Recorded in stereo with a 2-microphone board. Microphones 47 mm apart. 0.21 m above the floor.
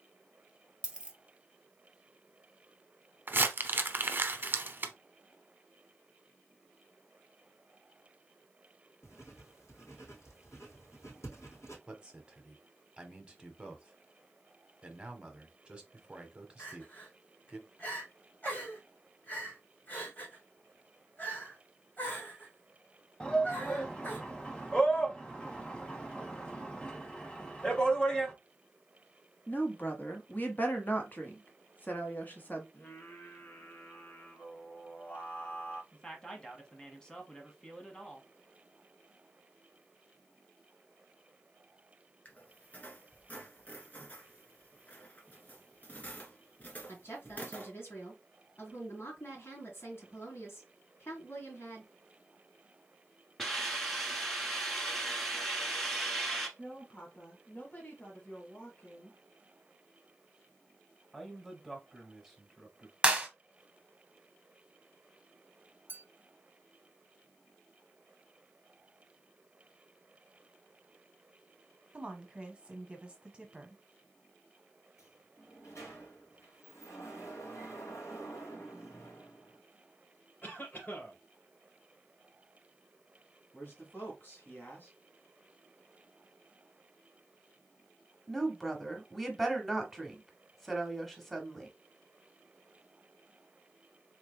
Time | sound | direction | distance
0.8 | a dropped coin | 20° right (ahead or behind) | 1.1 m
3.3 | crumpling | 45° right (ahead or behind) | 0.7 m
9.0 | writing | 80° left | 2.5 m
11.9 | a man speaking | 20° right (ahead or behind) | 1.1 m
16.6 | crying | 35° left (ahead or behind) | 3 m
23.2 | a shout | 15° left (ahead or behind) | 1.2 m
29.5 | a woman speaking | 35° left (ahead or behind) | 1.3 m
32.7 | singing | 40° left (ahead or behind) | 2 m
35.9 | a man speaking | 15° left (ahead or behind) | 1.4 m
42.2 | a squeak | 35° left (ahead or behind) | 1.5 m
46.9 | a woman speaking | 55° left (ahead or behind) | 3 m
53.4 | a hiss | 5° left (ahead or behind) | 1.5 m
56.6 | a woman speaking | 30° left (ahead or behind) | 1.7 m
61.1 | a man speaking | 5° right (ahead or behind) | 1.3 m
63.0 | a clap | 20° right (ahead or behind) | 1.2 m
65.9 | a clink | 45° right (ahead or behind) | 1.0 m
71.9 | a woman speaking | 25° right (ahead or behind) | 1.1 m
75.0 | a sliding door | 80° left | 2 m
80.4 | a cough | 40° left (ahead or behind) | 3 m
83.5 | a man speaking | 40° left (ahead or behind) | 1.9 m
88.3 | a woman speaking | centre (ahead or behind) | 1.5 m